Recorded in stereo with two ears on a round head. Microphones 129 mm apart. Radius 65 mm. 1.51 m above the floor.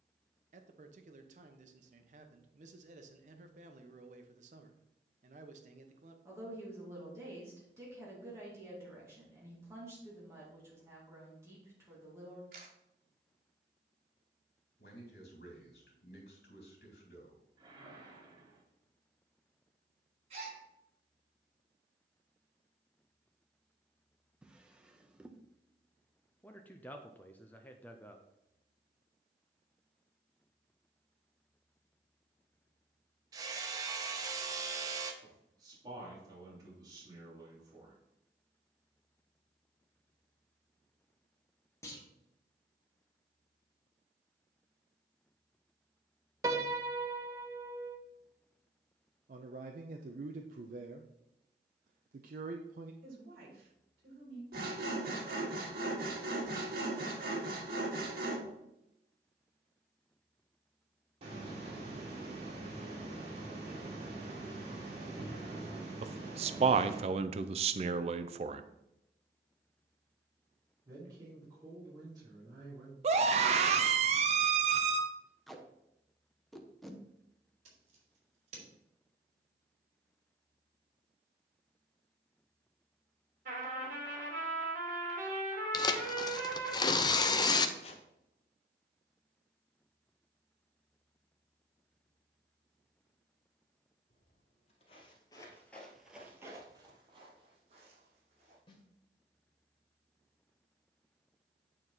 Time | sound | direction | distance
0.5 | a man speaking | 50° right (ahead or behind) | 1.0 m
6.2 | a woman speaking | 20° right (ahead or behind) | 2.5 m
12.5 | a camera shutter | 70° right (ahead or behind) | 2 m
14.8 | a man speaking | 80° left | 3 m
17.6 | a whoosh | 30° right (ahead or behind) | 1.9 m
20.3 | a gasp | 50° right (ahead or behind) | 4.5 m
24.4 | a drawer | 5° right (ahead or behind) | 0.6 m
26.4 | a man speaking | 10° left (ahead or behind) | 0.5 m
33.3 | hammering | 25° right (ahead or behind) | 0.8 m
35.2 | a man speaking | 30° right (ahead or behind) | 3 m
41.8 | a clunk | 20° left (ahead or behind) | 1.7 m
46.4 | a piano | 20° right (ahead or behind) | 0.7 m
49.3 | a man speaking | 60° right (ahead or behind) | 0.6 m
53.0 | a woman speaking | 75° right (ahead or behind) | 3 m
54.5 | sawing | 70° right (ahead or behind) | 1.7 m
61.2 | a hiss | 45° right (ahead or behind) | 2.5 m
66.0 | a man speaking | 40° right (ahead or behind) | 0.5 m
70.8 | a man speaking | 30° right (ahead or behind) | 3 m
73.0 | a scream | 45° right (ahead or behind) | 0.6 m
75.5 | tape being pulled | centre (ahead or behind) | 0.9 m
77.7 | scissors | 55° right (ahead or behind) | 3.5 m
83.5 | a trumpet | 70° right (ahead or behind) | 3 m
85.7 | tearing paper | 30° left (ahead or behind) | 0.6 m
87.8 | chopping | 45° left (ahead or behind) | 1.0 m
94.1 | footsteps | 60° left (ahead or behind) | 3 m
98.7 | a snare drum | 35° left (ahead or behind) | 1.8 m